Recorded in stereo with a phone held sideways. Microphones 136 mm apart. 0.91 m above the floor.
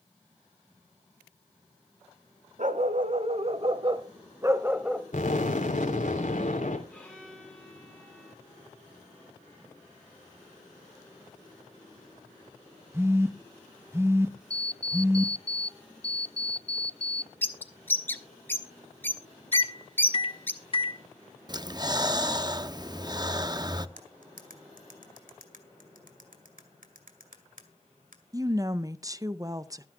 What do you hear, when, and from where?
2.6 s a dog barking: 60° right (ahead or behind), 1.2 m; by 5.0 s 10° right (ahead or behind), 1.1 m
5.1 s an explosion: 70° left (ahead or behind), 2.5 m
6.9 s a violin: 10° left (ahead or behind), 7 m
12.9 s a phone buzzing: 20° right (ahead or behind), 1.0 m
14.5 s an alarm clock: 40° left (ahead or behind), 0.7 m
17.4 s a bird: 15° left (ahead or behind), 1.3 m
19.5 s a microwave: 40° left (ahead or behind), 1.0 m
21.5 s breathing: 30° right (ahead or behind), 0.6 m
24.0 s cutlery clinking: 75° right (ahead or behind), 2 m
28.3 s a woman speaking: 25° right (ahead or behind), 0.6 m